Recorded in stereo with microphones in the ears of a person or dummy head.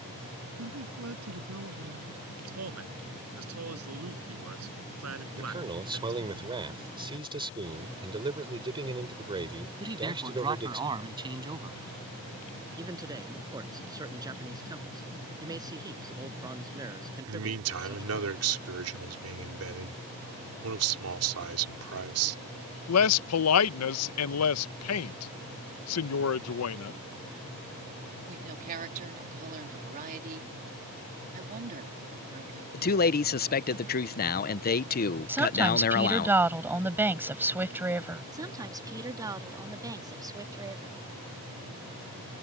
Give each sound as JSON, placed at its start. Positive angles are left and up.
{"t": 0.6, "sound": "a woman speaking", "side_deg": -85}
{"t": 2.4, "sound": "a man speaking", "side_deg": -90}
{"t": 5.4, "sound": "a man speaking", "side_deg": -20}
{"t": 9.8, "sound": "a man speaking", "side_deg": -20}
{"t": 12.8, "sound": "a man speaking", "side_deg": -15}
{"t": 17.2, "sound": "a man speaking", "side_deg": -85}
{"t": 22.9, "sound": "a man speaking", "side_deg": 90}
{"t": 28.3, "sound": "a woman speaking", "side_deg": -50}
{"t": 32.7, "sound": "a man speaking", "side_deg": 45}
{"t": 35.3, "sound": "a woman speaking", "side_deg": -10}
{"t": 38.3, "sound": "a woman speaking", "side_deg": -15}